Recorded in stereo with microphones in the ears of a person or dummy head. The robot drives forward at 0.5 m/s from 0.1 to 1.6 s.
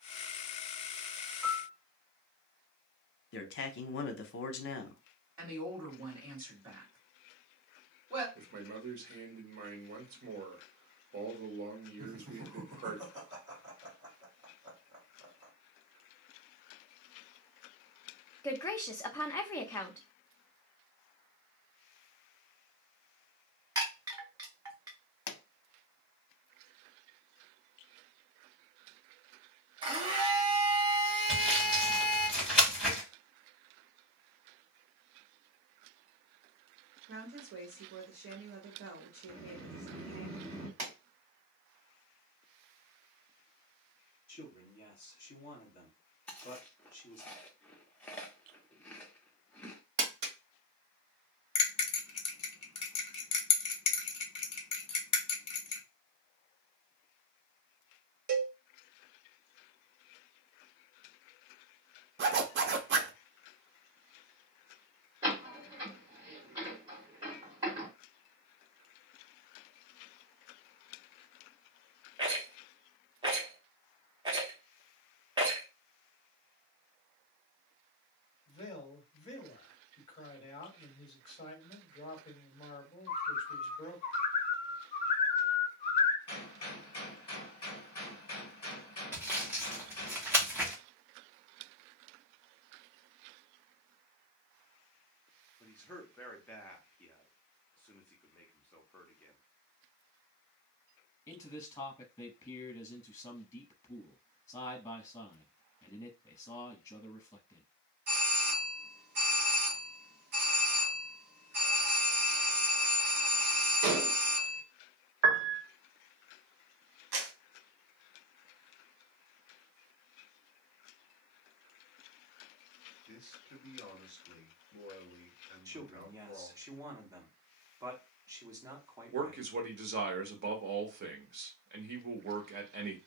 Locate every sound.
1.4 s a piano: 10° right (ahead or behind), 1.3 m; by 1.7 s 5° right (ahead or behind), 1.4 m
3.3 s a man speaking: 60° left (ahead or behind), 0.6 m
5.4 s a woman speaking: 10° right (ahead or behind), 1.6 m
8.3 s a man speaking: 45° right (ahead or behind), 1.0 m
12.0 s laughter: 25° right (ahead or behind), 1.6 m
18.4 s a woman speaking: 20° left (ahead or behind), 0.5 m
23.8 s a chime: 15° right (ahead or behind), 0.7 m
25.3 s a pop: 75° left (ahead or behind), 0.5 m
29.8 s a blender: 25° right (ahead or behind), 0.7 m
31.3 s sawing: centre (ahead or behind), 1.7 m
37.1 s a woman speaking: 55° right (ahead or behind), 0.8 m
39.3 s a sliding door: 35° right (ahead or behind), 1.6 m
40.8 s a pop: 30° right (ahead or behind), 1.7 m
44.3 s a man speaking: 50° left (ahead or behind), 1.2 m
46.3 s chewing: 15° left (ahead or behind), 0.6 m
50.0 s crumpling: 55° right (ahead or behind), 1.1 m
51.5 s a bell: 35° left (ahead or behind), 0.6 m
58.3 s a cowbell: 45° right (ahead or behind), 0.7 m
62.2 s a zipper: 50° right (ahead or behind), 0.6 m
65.2 s a door slam: 15° right (ahead or behind), 1.7 m
72.2 s a rattle: 20° right (ahead or behind), 0.8 m
78.5 s a man speaking: 35° left (ahead or behind), 1.2 m
83.1 s a bird: 55° left (ahead or behind), 0.5 m
86.3 s a gunshot: 35° left (ahead or behind), 1.4 m
89.1 s sawing: 5° right (ahead or behind), 0.7 m
95.6 s a man speaking: 15° left (ahead or behind), 0.5 m
101.3 s a man speaking: 20° left (ahead or behind), 0.6 m
108.1 s a doorbell: 55° right (ahead or behind), 1.2 m
113.8 s dishes clattering: 55° right (ahead or behind), 1.5 m
115.2 s a piano: 55° right (ahead or behind), 0.9 m
117.1 s a clap: 65° right (ahead or behind), 0.8 m
123.1 s a man speaking: 50° left (ahead or behind), 1.3 m
125.7 s a man speaking: 15° right (ahead or behind), 0.8 m
129.1 s a man speaking: 50° right (ahead or behind), 0.7 m